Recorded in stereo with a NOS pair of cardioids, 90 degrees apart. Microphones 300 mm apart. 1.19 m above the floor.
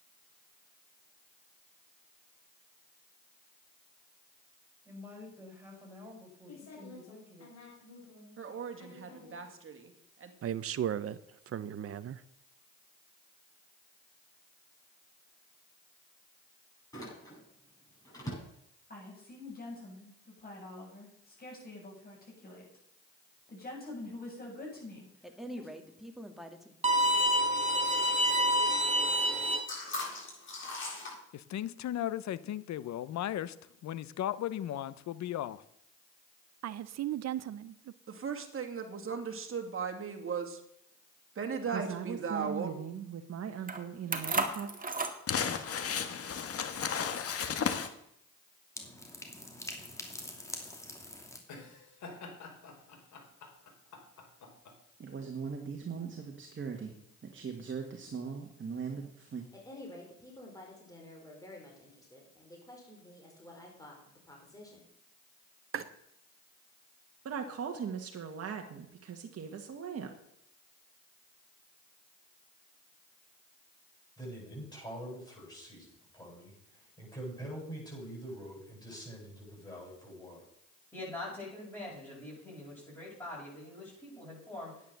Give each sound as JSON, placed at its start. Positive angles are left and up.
{"t": 4.8, "sound": "a woman speaking", "azimuth_deg": -5, "distance_m": 6.0}
{"t": 6.5, "sound": "a woman speaking", "azimuth_deg": 60, "distance_m": 5.5}
{"t": 8.4, "sound": "a woman speaking", "azimuth_deg": -45, "distance_m": 2.5}
{"t": 10.4, "sound": "a man speaking", "azimuth_deg": -50, "distance_m": 0.7}
{"t": 16.9, "sound": "a door slam", "azimuth_deg": 10, "distance_m": 10.0}
{"t": 18.9, "sound": "a woman speaking", "azimuth_deg": 30, "distance_m": 8.0}
{"t": 25.2, "sound": "a woman speaking", "azimuth_deg": 0, "distance_m": 2.5}
{"t": 26.8, "sound": "a violin", "azimuth_deg": -25, "distance_m": 3.5}
{"t": 29.7, "sound": "chewing", "azimuth_deg": 40, "distance_m": 8.0}
{"t": 31.3, "sound": "a man speaking", "azimuth_deg": 65, "distance_m": 0.8}
{"t": 36.6, "sound": "a woman speaking", "azimuth_deg": -60, "distance_m": 0.7}
{"t": 38.1, "sound": "a woman speaking", "azimuth_deg": -45, "distance_m": 2.5}
{"t": 41.7, "sound": "a woman speaking", "azimuth_deg": -55, "distance_m": 1.2}
{"t": 43.7, "sound": "keys jangling", "azimuth_deg": -25, "distance_m": 2.0}
{"t": 45.3, "sound": "crumpling", "azimuth_deg": 50, "distance_m": 1.5}
{"t": 48.8, "sound": "dripping", "azimuth_deg": 10, "distance_m": 3.0}
{"t": 51.5, "sound": "laughter", "azimuth_deg": 70, "distance_m": 5.0}
{"t": 55.0, "sound": "a man speaking", "azimuth_deg": -40, "distance_m": 2.0}
{"t": 59.5, "sound": "a woman speaking", "azimuth_deg": 10, "distance_m": 4.5}
{"t": 65.7, "sound": "a running tap", "azimuth_deg": -50, "distance_m": 1.0}
{"t": 67.2, "sound": "a woman speaking", "azimuth_deg": -55, "distance_m": 1.5}
{"t": 74.2, "sound": "a man speaking", "azimuth_deg": 15, "distance_m": 9.5}
{"t": 80.9, "sound": "a man speaking", "azimuth_deg": 10, "distance_m": 9.0}